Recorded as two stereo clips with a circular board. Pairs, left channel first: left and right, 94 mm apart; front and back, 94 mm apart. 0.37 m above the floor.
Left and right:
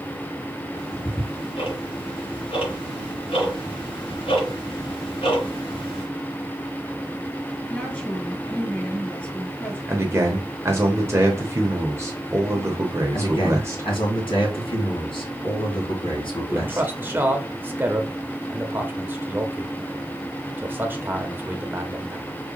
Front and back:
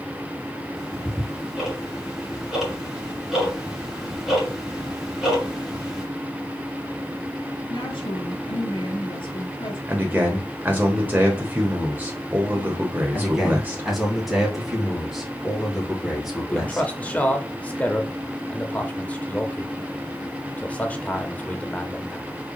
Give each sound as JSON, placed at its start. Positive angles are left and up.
{"t": 0.8, "sound": "ticking", "azimuth_deg": 95, "distance_m": 2.5}
{"t": 7.7, "sound": "a woman speaking", "azimuth_deg": 15, "distance_m": 3.0}
{"t": 9.9, "sound": "a man speaking", "azimuth_deg": -125, "distance_m": 1.0}
{"t": 13.1, "sound": "a man speaking", "azimuth_deg": 90, "distance_m": 2.5}
{"t": 16.5, "sound": "a man speaking", "azimuth_deg": -55, "distance_m": 0.8}